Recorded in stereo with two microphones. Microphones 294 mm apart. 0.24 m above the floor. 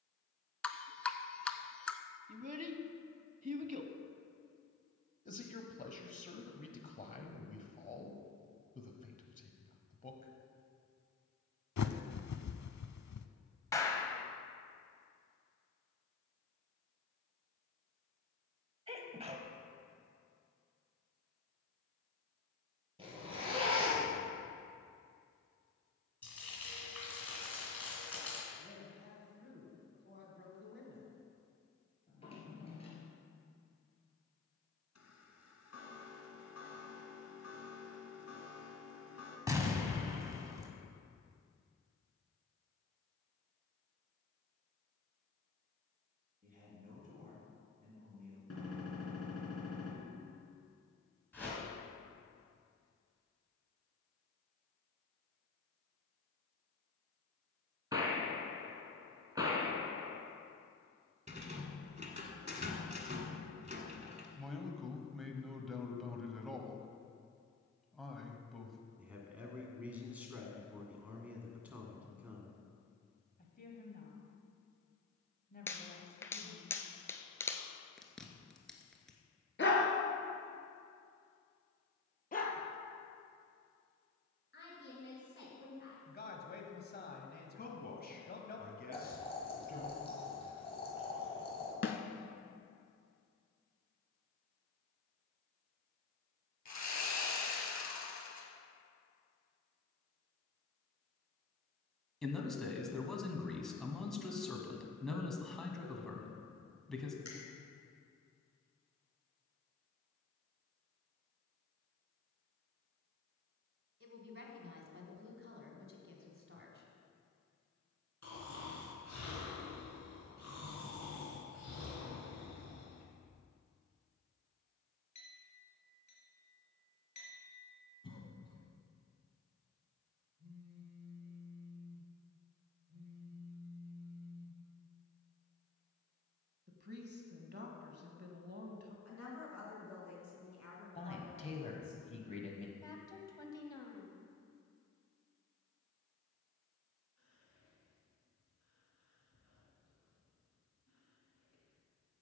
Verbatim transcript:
You ready? Here we go. Is it your pleasure, sir, that we decline when we fall? With a feint of taking up the book. Let it pass through before I broke the window. It had no door and only a My uncle made no doubt about it at all. I both. They have every reason to strike before the Army of the Potomac can come. I fear him not. Nevertheless, he must. I'd be in no state, wouldn't I? Guards wave them aside and answer. Hogwash. Nope, nope. I guess. Don't. In those days, there was in Greece a monstrous serpent known as the Hydra of Vermin, because it will be recognized by the blue color which it gives with starch. The priests and doctors have been a long time. A number of other buildings in the outer line. Tailors, he greeted me. Chapter twenty-nine.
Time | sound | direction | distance
0.6 | dripping | 5° left (ahead or behind) | 0.6 m
2.3 | a child speaking | 25° right (ahead or behind) | 0.8 m
5.2 | a man speaking | 25° left (ahead or behind) | 1.1 m
11.8 | a bird | 70° left (ahead or behind) | 0.5 m
13.7 | a clap | 10° left (ahead or behind) | 0.8 m
18.9 | a sneeze | 20° right (ahead or behind) | 0.9 m
23.0 | a zipper | 20° right (ahead or behind) | 3 m
26.2 | frying | 5° left (ahead or behind) | 3 m
28.6 | a man speaking | 35° left (ahead or behind) | 2 m
32.1 | a drawer | 20° left (ahead or behind) | 2.5 m
35.0 | a chime | 60° left (ahead or behind) | 1.5 m
39.5 | an explosion | 10° right (ahead or behind) | 1.0 m
46.4 | a man speaking | 25° right (ahead or behind) | 4 m
48.5 | a gunshot | 55° left (ahead or behind) | 3 m
51.3 | a whoosh | 5° left (ahead or behind) | 3 m
57.9 | a gunshot | 15° right (ahead or behind) | 1.4 m
61.3 | a rattle | 25° right (ahead or behind) | 1.3 m
64.4 | a man speaking | centre (ahead or behind) | 1.1 m
69.0 | a man speaking | 5° right (ahead or behind) | 1.8 m
73.4 | a woman speaking | 30° left (ahead or behind) | 1.7 m
75.7 | a pop | 10° left (ahead or behind) | 0.8 m
78.0 | chewing | centre (ahead or behind) | 1.2 m
79.6 | a dog barking | 40° left (ahead or behind) | 1.7 m
82.3 | a dog barking | 30° left (ahead or behind) | 1.4 m
84.5 | a woman speaking | 40° left (ahead or behind) | 3.5 m
86.1 | a man speaking | 35° left (ahead or behind) | 1.3 m
87.6 | a man speaking | 35° left (ahead or behind) | 1.9 m
88.9 | boiling | 20° left (ahead or behind) | 1.8 m
91.8 | a snare drum | 40° left (ahead or behind) | 0.8 m
96.7 | sawing | 75° left (ahead or behind) | 1.9 m
102.2 | a man speaking | centre (ahead or behind) | 1.4 m
107.2 | a finger snap | 50° right (ahead or behind) | 3 m
114.0 | a woman speaking | 45° right (ahead or behind) | 1.5 m
118.2 | snoring | 65° left (ahead or behind) | 3.5 m
125.2 | a clink | 75° left (ahead or behind) | 2.5 m
128.0 | a cough | 15° left (ahead or behind) | 1.9 m
130.4 | a phone buzzing | 35° right (ahead or behind) | 3 m
136.7 | a woman speaking | 35° right (ahead or behind) | 1.3 m
139.1 | a woman speaking | 60° left (ahead or behind) | 2.5 m
140.9 | a man speaking | 25° left (ahead or behind) | 1.4 m
142.8 | a woman speaking | 15° left (ahead or behind) | 1.2 m
147.2 | whispering | 60° left (ahead or behind) | 3 m